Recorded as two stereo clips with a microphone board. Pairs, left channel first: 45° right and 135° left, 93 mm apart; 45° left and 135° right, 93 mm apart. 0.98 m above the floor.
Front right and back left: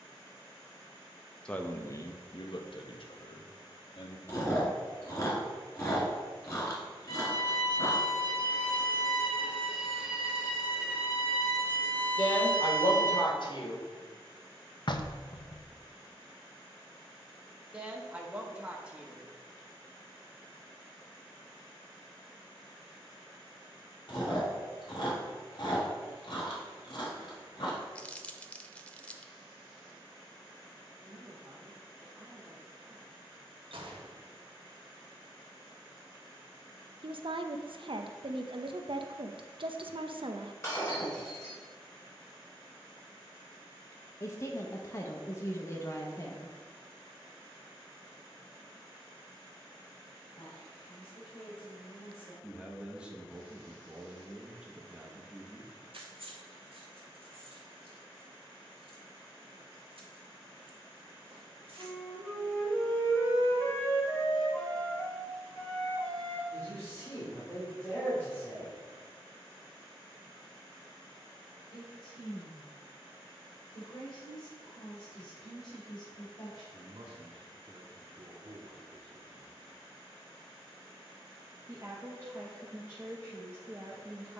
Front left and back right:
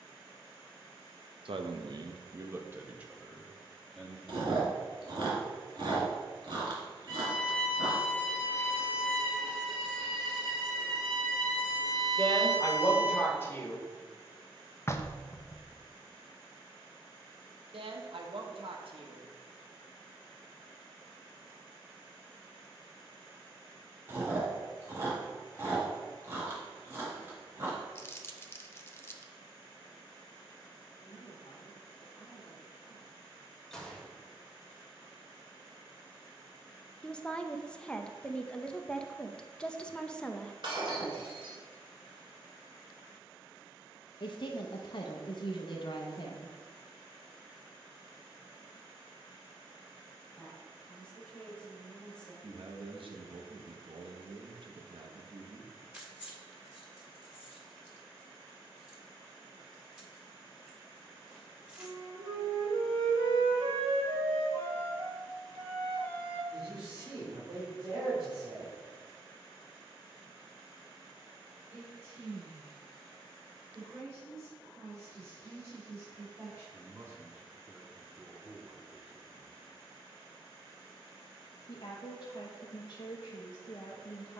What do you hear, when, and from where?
1.4 s a man speaking: 125° right, 0.7 m; by 4.2 s 45° right, 1.7 m
4.3 s chewing: 100° right, 2.5 m
7.1 s a violin: 85° right, 3 m
12.2 s a woman speaking: 20° right, 1.5 m
14.9 s knocking: 15° right, 0.5 m
17.7 s a woman speaking: 145° right, 1.1 m
24.1 s chewing: 75° right, 2 m
27.9 s crumpling: 20° left, 0.7 m
31.0 s a man speaking: 80° left, 1.8 m
33.7 s a gunshot: 130° left, 1.1 m
37.0 s a woman speaking: 125° left, 0.6 m
40.6 s breaking glass: 100° right, 2.5 m
44.2 s a woman speaking: 10° left, 0.7 m
50.4 s a woman speaking: 35° right, 1.8 m
52.4 s a man speaking: 145° right, 1.2 m
55.9 s keys jangling: 145° left, 2 m
61.8 s a flute: 115° right, 2.5 m
66.5 s a man speaking: 110° right, 2.5 m
71.7 s a woman speaking: 75° right, 2.5 m
76.7 s a man speaking: 160° left, 2 m
81.7 s a woman speaking: 70° left, 1.1 m